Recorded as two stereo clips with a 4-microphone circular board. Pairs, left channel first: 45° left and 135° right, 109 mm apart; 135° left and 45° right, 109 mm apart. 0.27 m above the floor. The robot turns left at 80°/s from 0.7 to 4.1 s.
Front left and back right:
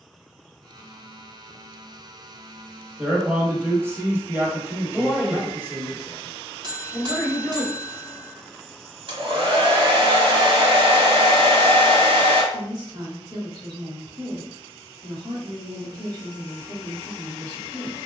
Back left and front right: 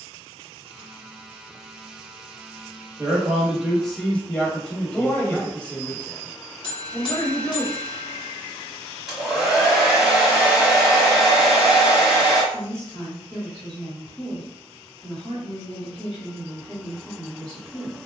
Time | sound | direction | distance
3.0 | a man speaking | 70° right | 0.9 m
4.9 | a man speaking | 170° left | 0.9 m
6.6 | a buzzer | straight behind | 0.8 m
9.1 | a hair dryer | 130° right | 1.0 m
12.5 | a woman speaking | 150° right | 1.4 m